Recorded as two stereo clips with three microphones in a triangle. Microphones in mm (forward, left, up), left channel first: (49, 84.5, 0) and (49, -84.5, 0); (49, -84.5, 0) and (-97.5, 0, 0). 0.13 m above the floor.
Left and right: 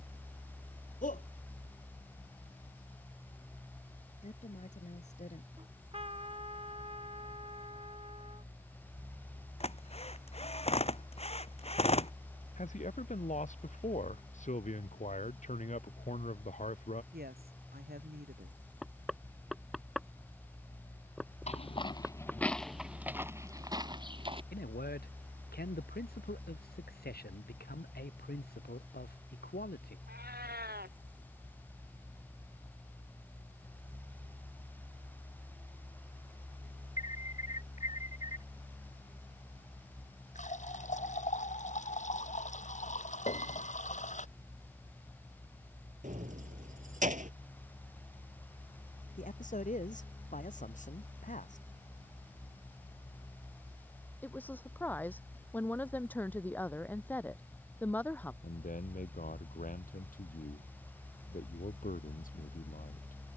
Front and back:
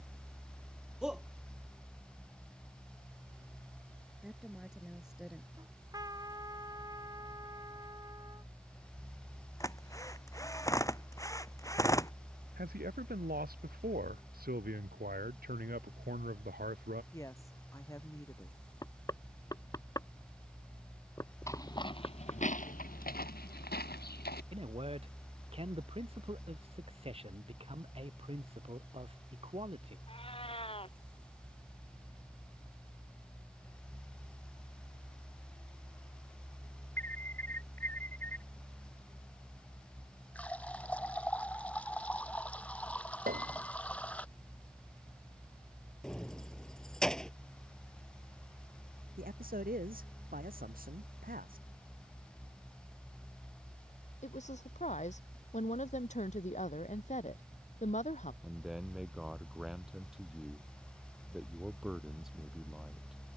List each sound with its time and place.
1.0 s a shout: 65° left
4.2 s a woman speaking: 65° left
5.6 s a trumpet: 145° right
9.6 s a drill: 40° left
12.6 s a man speaking: 130° left
17.1 s a woman speaking: 100° right
18.8 s knocking: straight ahead
21.5 s footsteps: 40° left; by 24.4 s 35° right
24.5 s a man speaking: 100° left
30.1 s a cat meowing: 85° right
37.0 s an alarm: 45° left
40.4 s a running tap: 50° left
43.3 s a piano: 130° left
46.0 s keys jangling: 115° right
49.2 s a man speaking: 125° left
54.2 s a woman speaking: 10° left
58.4 s a man speaking: 65° left